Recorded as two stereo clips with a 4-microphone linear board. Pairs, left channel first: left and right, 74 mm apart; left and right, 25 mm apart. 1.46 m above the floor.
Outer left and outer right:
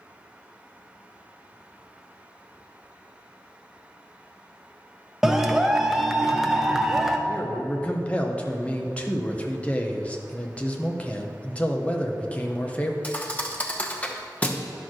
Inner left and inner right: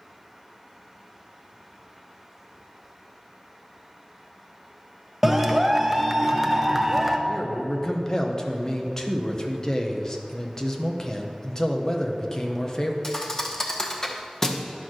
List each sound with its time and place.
5.2 s a clap: 5° right (ahead or behind), 0.7 m
7.3 s a man speaking: 20° left (ahead or behind), 1.0 m
13.0 s a thud: 20° left (ahead or behind), 1.0 m